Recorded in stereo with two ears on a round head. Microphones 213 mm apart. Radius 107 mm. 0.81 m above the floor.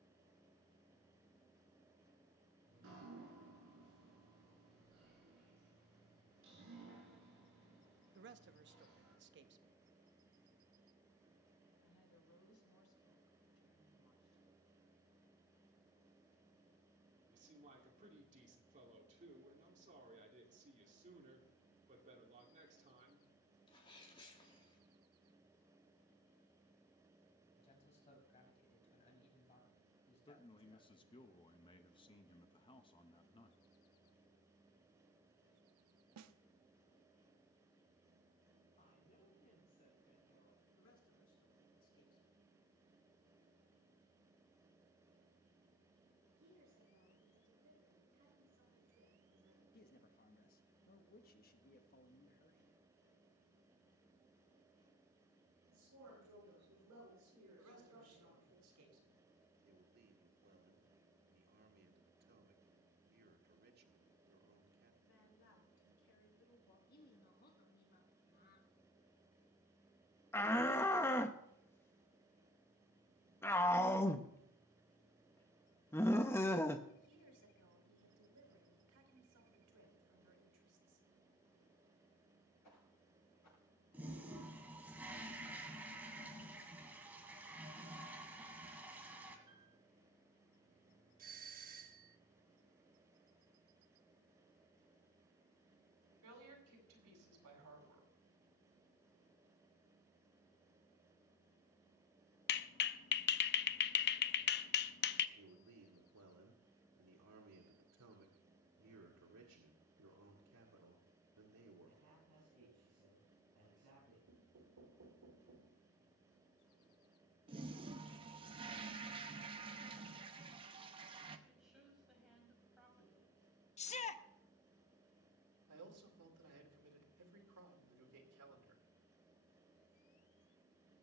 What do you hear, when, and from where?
2.6 s dripping: 55° right (ahead or behind), 9 m
8.2 s a man speaking: 50° right (ahead or behind), 0.9 m
11.8 s a woman speaking: 70° left (ahead or behind), 4 m
17.3 s a man speaking: 30° right (ahead or behind), 2.5 m
23.7 s a sneeze: 20° left (ahead or behind), 2 m
27.6 s a man speaking: 35° left (ahead or behind), 5.5 m
30.3 s a man speaking: 20° left (ahead or behind), 0.6 m
36.2 s a snare drum: 70° right (ahead or behind), 0.7 m
38.8 s a woman speaking: 30° left (ahead or behind), 2.5 m
40.8 s a man speaking: 65° left (ahead or behind), 5.5 m
46.3 s a woman speaking: 35° right (ahead or behind), 8 m
49.7 s a man speaking: 40° left (ahead or behind), 1.2 m
55.7 s a woman speaking: 60° right (ahead or behind), 8.5 m
57.6 s a man speaking: 65° right (ahead or behind), 6.5 m
59.6 s a man speaking: 45° right (ahead or behind), 1.7 m
65.0 s a woman speaking: 60° left (ahead or behind), 4.5 m
66.9 s a woman speaking: 40° left (ahead or behind), 1.3 m
70.3 s a shout: 10° left (ahead or behind), 0.5 m
77.0 s a woman speaking: 75° right (ahead or behind), 3 m
82.6 s footsteps: 85° left, 7.5 m
83.9 s a toilet flushing: 5° right (ahead or behind), 1.6 m
89.5 s a piano: 15° right (ahead or behind), 3.5 m
91.2 s a doorbell: 40° right (ahead or behind), 1.4 m
96.2 s a woman speaking: 70° right (ahead or behind), 5 m
102.5 s a clap: 45° left (ahead or behind), 0.5 m
105.4 s a man speaking: 75° right (ahead or behind), 2 m
111.9 s a man speaking: 65° right (ahead or behind), 7.5 m
114.3 s knocking: 70° right (ahead or behind), 1.8 m
117.5 s a toilet flushing: 20° right (ahead or behind), 0.8 m
121.5 s a woman speaking: centre (ahead or behind), 5 m
123.8 s a shout: 30° left (ahead or behind), 0.8 m
125.7 s a man speaking: 75° right (ahead or behind), 2.5 m